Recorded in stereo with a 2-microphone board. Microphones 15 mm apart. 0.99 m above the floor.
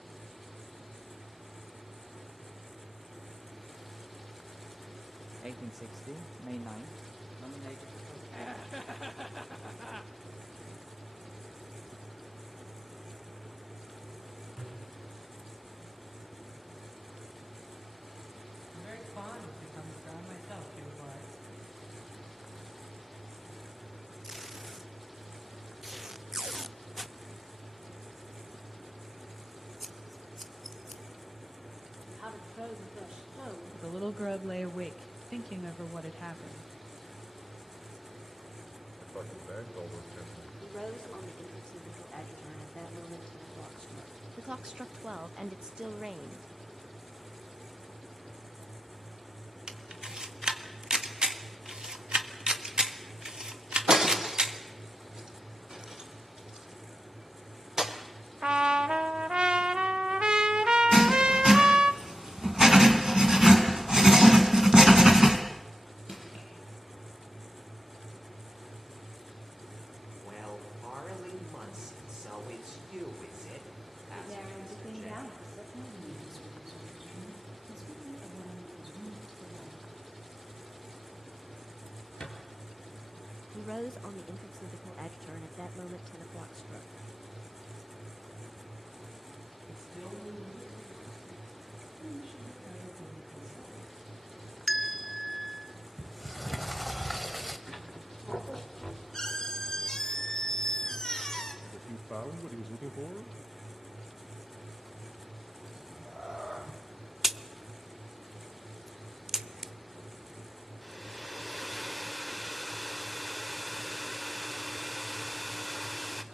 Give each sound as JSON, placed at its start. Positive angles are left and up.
{"t": 5.4, "sound": "a man speaking", "side_deg": -60, "distance_m": 0.8}
{"t": 8.3, "sound": "laughter", "side_deg": -5, "distance_m": 0.6}
{"t": 14.6, "sound": "a thud", "side_deg": -60, "distance_m": 9.5}
{"t": 18.7, "sound": "a man speaking", "side_deg": -20, "distance_m": 5.5}
{"t": 24.2, "sound": "tape being pulled", "side_deg": -20, "distance_m": 0.7}
{"t": 29.8, "sound": "scissors", "side_deg": 5, "distance_m": 1.6}
{"t": 32.1, "sound": "a woman speaking", "side_deg": -80, "distance_m": 2.5}
{"t": 33.8, "sound": "a woman speaking", "side_deg": 30, "distance_m": 1.3}
{"t": 39.0, "sound": "a man speaking", "side_deg": 75, "distance_m": 3.5}
{"t": 40.6, "sound": "a woman speaking", "side_deg": 70, "distance_m": 3.0}
{"t": 44.4, "sound": "a woman speaking", "side_deg": -70, "distance_m": 0.6}
{"t": 49.7, "sound": "a camera shutter", "side_deg": -75, "distance_m": 1.6}
{"t": 53.9, "sound": "breaking glass", "side_deg": -50, "distance_m": 2.0}
{"t": 58.4, "sound": "a trumpet", "side_deg": -85, "distance_m": 0.7}
{"t": 60.9, "sound": "writing", "side_deg": -60, "distance_m": 3.0}
{"t": 66.1, "sound": "crushing", "side_deg": -70, "distance_m": 9.0}
{"t": 70.1, "sound": "a man speaking", "side_deg": -45, "distance_m": 4.0}
{"t": 74.1, "sound": "a woman speaking", "side_deg": -35, "distance_m": 3.0}
{"t": 75.7, "sound": "a woman speaking", "side_deg": -20, "distance_m": 8.5}
{"t": 82.2, "sound": "a thud", "side_deg": 30, "distance_m": 4.5}
{"t": 83.5, "sound": "a woman speaking", "side_deg": 25, "distance_m": 0.5}
{"t": 89.7, "sound": "a woman speaking", "side_deg": -50, "distance_m": 7.0}
{"t": 94.7, "sound": "a bell", "side_deg": 0, "distance_m": 0.9}
{"t": 96.0, "sound": "a sliding door", "side_deg": -10, "distance_m": 1.7}
{"t": 97.7, "sound": "a squeak", "side_deg": 40, "distance_m": 2.5}
{"t": 101.6, "sound": "a man speaking", "side_deg": 5, "distance_m": 1.0}
{"t": 105.7, "sound": "a cat meowing", "side_deg": -50, "distance_m": 1.7}
{"t": 107.2, "sound": "a crack", "side_deg": -35, "distance_m": 0.8}
{"t": 110.8, "sound": "a hair dryer", "side_deg": 5, "distance_m": 1.2}